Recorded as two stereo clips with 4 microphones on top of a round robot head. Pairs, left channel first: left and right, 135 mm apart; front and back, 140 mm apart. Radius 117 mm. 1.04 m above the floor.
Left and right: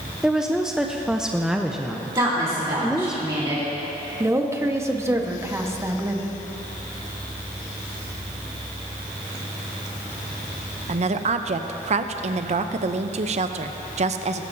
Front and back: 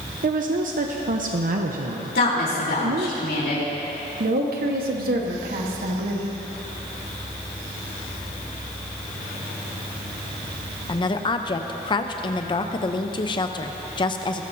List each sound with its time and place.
0.2 s a woman speaking: 175° right, 0.9 m
2.1 s a woman speaking: 25° right, 3.5 m
4.2 s a woman speaking: 160° right, 1.3 m
10.9 s a woman speaking: 55° right, 0.7 m